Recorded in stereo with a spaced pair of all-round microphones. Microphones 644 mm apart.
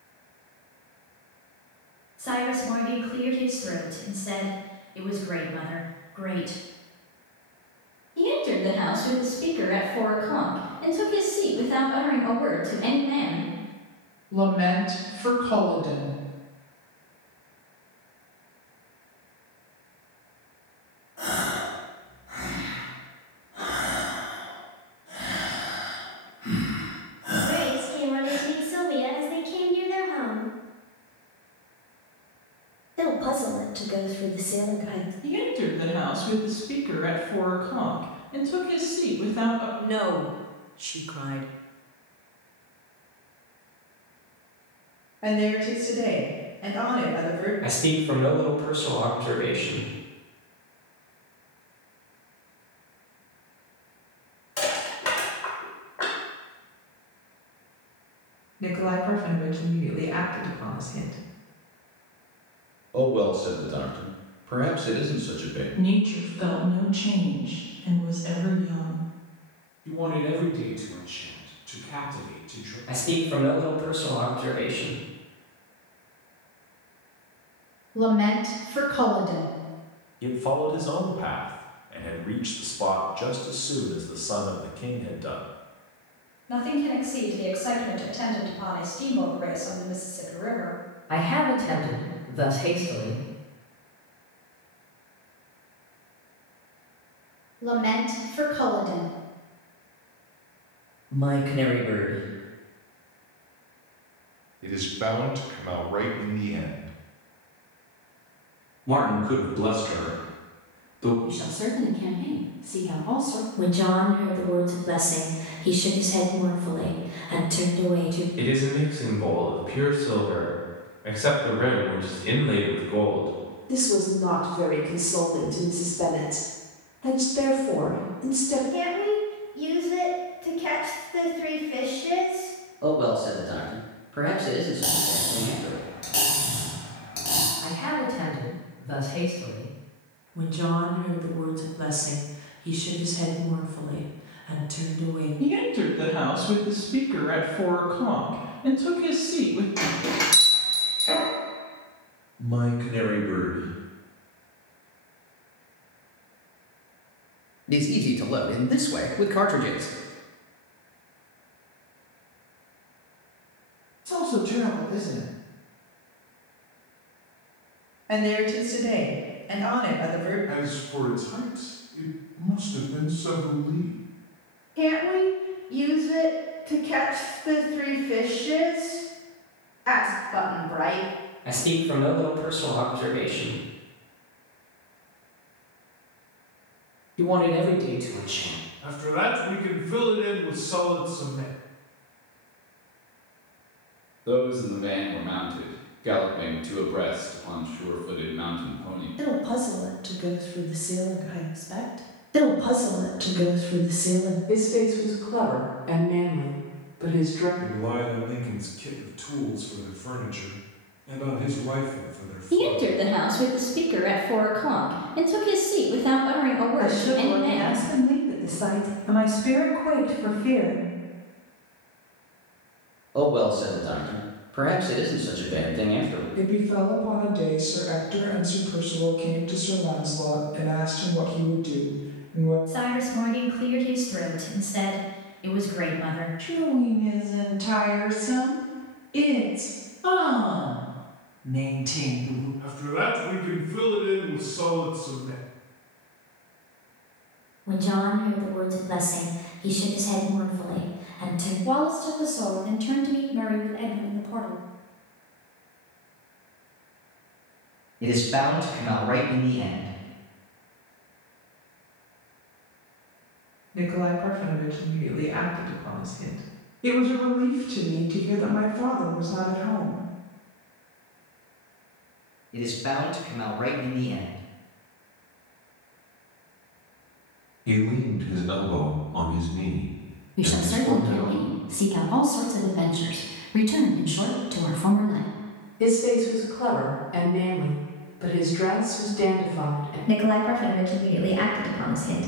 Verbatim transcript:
Cyrus Morgan cleared his throat and said, "It was great, Mother, great." He entered the house with the speaker at four o'clock and took his seat without uttering a word to any man. Lament for Culloden. Grace came running to meet Sylvia as they came near their home. It'll puzzle it to go through the sailor guide. He entered the house with the speaker at four o'clock and took his seat without a... "No," she cried. And there it is today, and on it are the verb... I speak from no little personal observation. Nikolai Parfenovich immediately acted upon this hint. "Oh, well," said the doctor. "Perhaps it isn't such a big..." Nature felt no change and was ever young. He wanted every day to enchant, to captivate, to draw. I speak from no little personal observation. Lament for Culloden. He had followed his own path and had reached the spot just as soon as the son of the king had done. Nothing can exceed the excitement attendant upon a steamboat race on the Mississippi River. I have attempted, thus hastily. Lament for Culloden. My canary bird. It is bound to come out right in the end. Martin could have blessed her. Though we shall serve in the campaign. See how also. When John heard the words of blessing, he shook his head mournfully and turned away to... It is a mixing bowl of pure silver, except the rim which is inlaid with gold. This was not very consoling to Missus Bennet. And therefore, instead... Can't we use it to catch the three fishes? Oh, well, said the doctor. Perhaps it isn't such a bad thing. I have attempted, thus hastily. When John heard the words of blessing, he shook his head mournfully and turned away. He entered the house with the speaker at four o'clock and took his seat with... My canary bird. It is easy to load in this way with cartridges. It's also terrible, isn't it? And there it is today, and on it are the verb... As for its height, it must have been several leagues. Can't we use it to catch the three fishes? Asked Button-Bright. I speak from no little personal observation. He wanted every day to enchant. After that, we can fill it in with solid cement. Those in the van were mounted, galloping two abreast upon sure-footed mountain ponies. It'll puzzle it to go through the ceiling, I expect. It'll puzzle it to go through the ceiling. His face was clever and manly, but his dress relied on Lincoln's kit of tools for their furniture, and on his rifle for their He entered the house with the speaker at four o'clock and took his seat without uttering a word to any man. I shook and leaped at the sight, and my spirit quaked for fear. Oh, well, said the doctor. Perhaps it isn't such a bad thing after all. It befell upon a day Sir Ector and Sir Percival came to Sir Lancelot and asked him what he would do, and what... Cyrus Morgan cleared his throat and said, "It was great, Mother." Chewing isn't tiresome. It's fun. Maintain. After that, we can fill it in with solid cement. When John heard the words of blessing, he shook his head mournfully, and turned. Wallace took the sword and turned to meet Murray with Edmund in the portal. It is bound to come out right in the end. Nikolai Parfenovich immediately acted upon his hint. It was a relief to me to hear that my father was not at home. It is bound to come out right in the end. He leaned his elbow on his knee. We shall certainly campaign, seek out all sorts of adventures, return, in short, to our former life. His face was clever and manly, but his dress was dandified. And Nikolai Parfenovich immediately acted upon his hint.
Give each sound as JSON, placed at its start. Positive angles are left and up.
{"t": 2.2, "sound": "a woman speaking", "side_deg": 75, "distance_m": 1.5}
{"t": 8.2, "sound": "a woman speaking", "side_deg": 35, "distance_m": 1.5}
{"t": 14.3, "sound": "a woman speaking", "side_deg": 65, "distance_m": 1.4}
{"t": 21.2, "sound": "a gasp", "side_deg": 30, "distance_m": 1.0}
{"t": 27.4, "sound": "a woman speaking", "side_deg": -5, "distance_m": 0.9}
{"t": 33.0, "sound": "a woman speaking", "side_deg": 55, "distance_m": 1.7}
{"t": 35.2, "sound": "a woman speaking", "side_deg": 30, "distance_m": 0.8}
{"t": 39.8, "sound": "a woman speaking", "side_deg": -65, "distance_m": 0.6}
{"t": 45.2, "sound": "a woman speaking", "side_deg": 0, "distance_m": 0.9}
{"t": 47.6, "sound": "a man speaking", "side_deg": 15, "distance_m": 1.4}
{"t": 54.6, "sound": "crushing", "side_deg": 35, "distance_m": 1.2}
{"t": 58.6, "sound": "a woman speaking", "side_deg": 30, "distance_m": 0.6}
{"t": 62.9, "sound": "a man speaking", "side_deg": -85, "distance_m": 0.8}
{"t": 65.8, "sound": "a woman speaking", "side_deg": 30, "distance_m": 1.7}
{"t": 69.8, "sound": "a man speaking", "side_deg": 30, "distance_m": 1.4}
{"t": 72.9, "sound": "a man speaking", "side_deg": 75, "distance_m": 1.4}
{"t": 78.0, "sound": "a woman speaking", "side_deg": 25, "distance_m": 1.1}
{"t": 80.2, "sound": "a man speaking", "side_deg": 50, "distance_m": 0.7}
{"t": 86.5, "sound": "a woman speaking", "side_deg": 75, "distance_m": 1.3}
{"t": 91.1, "sound": "a man speaking", "side_deg": 50, "distance_m": 1.8}
{"t": 97.6, "sound": "a woman speaking", "side_deg": 20, "distance_m": 0.8}
{"t": 101.1, "sound": "a man speaking", "side_deg": 85, "distance_m": 1.3}
{"t": 104.6, "sound": "a man speaking", "side_deg": -60, "distance_m": 0.6}
{"t": 108.9, "sound": "a man speaking", "side_deg": 15, "distance_m": 1.7}
{"t": 111.2, "sound": "a woman speaking", "side_deg": 35, "distance_m": 1.1}
{"t": 113.6, "sound": "a woman speaking", "side_deg": 65, "distance_m": 1.7}
{"t": 118.4, "sound": "a man speaking", "side_deg": 85, "distance_m": 1.2}
{"t": 123.7, "sound": "a woman speaking", "side_deg": 45, "distance_m": 1.7}
{"t": 128.7, "sound": "a woman speaking", "side_deg": 40, "distance_m": 0.9}
{"t": 132.8, "sound": "a man speaking", "side_deg": -20, "distance_m": 0.9}
{"t": 134.8, "sound": "cutlery clinking", "side_deg": 60, "distance_m": 0.9}
{"t": 137.6, "sound": "a man speaking", "side_deg": 45, "distance_m": 1.6}
{"t": 140.3, "sound": "a woman speaking", "side_deg": -25, "distance_m": 0.7}
{"t": 145.4, "sound": "a woman speaking", "side_deg": 10, "distance_m": 1.7}
{"t": 149.8, "sound": "a bell", "side_deg": 5, "distance_m": 0.5}
{"t": 152.4, "sound": "a man speaking", "side_deg": 35, "distance_m": 1.7}
{"t": 157.7, "sound": "a man speaking", "side_deg": 70, "distance_m": 0.6}
{"t": 164.1, "sound": "a man speaking", "side_deg": 5, "distance_m": 1.6}
{"t": 168.1, "sound": "a woman speaking", "side_deg": -35, "distance_m": 0.7}
{"t": 170.5, "sound": "a man speaking", "side_deg": 65, "distance_m": 1.4}
{"t": 174.8, "sound": "a woman speaking", "side_deg": 70, "distance_m": 1.4}
{"t": 181.4, "sound": "a man speaking", "side_deg": 20, "distance_m": 1.4}
{"t": 187.2, "sound": "a man speaking", "side_deg": 35, "distance_m": 0.9}
{"t": 188.8, "sound": "a man speaking", "side_deg": 55, "distance_m": 1.1}
{"t": 194.3, "sound": "a man speaking", "side_deg": -5, "distance_m": 0.7}
{"t": 199.2, "sound": "a woman speaking", "side_deg": 0, "distance_m": 0.7}
{"t": 202.3, "sound": "a woman speaking", "side_deg": -20, "distance_m": 0.6}
{"t": 204.5, "sound": "a woman speaking", "side_deg": 60, "distance_m": 1.5}
{"t": 207.6, "sound": "a man speaking", "side_deg": 10, "distance_m": 1.0}
{"t": 212.5, "sound": "a woman speaking", "side_deg": -10, "distance_m": 0.6}
{"t": 216.8, "sound": "a woman speaking", "side_deg": 15, "distance_m": 1.1}
{"t": 223.2, "sound": "a man speaking", "side_deg": -5, "distance_m": 0.7}
{"t": 226.3, "sound": "a woman speaking", "side_deg": 30, "distance_m": 1.3}
{"t": 232.7, "sound": "a woman speaking", "side_deg": 50, "distance_m": 1.3}
{"t": 236.4, "sound": "a woman speaking", "side_deg": 20, "distance_m": 1.7}
{"t": 242.6, "sound": "a man speaking", "side_deg": 15, "distance_m": 1.9}
{"t": 247.7, "sound": "a woman speaking", "side_deg": 40, "distance_m": 1.1}
{"t": 251.7, "sound": "a woman speaking", "side_deg": 10, "distance_m": 0.5}
{"t": 258.0, "sound": "a man speaking", "side_deg": -5, "distance_m": 1.2}
{"t": 263.7, "sound": "a woman speaking", "side_deg": 50, "distance_m": 1.5}
{"t": 266.8, "sound": "a woman speaking", "side_deg": 5, "distance_m": 1.6}
{"t": 272.5, "sound": "a man speaking", "side_deg": 25, "distance_m": 0.7}
{"t": 277.7, "sound": "a man speaking", "side_deg": 65, "distance_m": 1.3}
{"t": 280.4, "sound": "a woman speaking", "side_deg": 40, "distance_m": 0.6}
{"t": 285.8, "sound": "a woman speaking", "side_deg": 75, "distance_m": 1.2}
{"t": 290.1, "sound": "a woman speaking", "side_deg": 20, "distance_m": 0.7}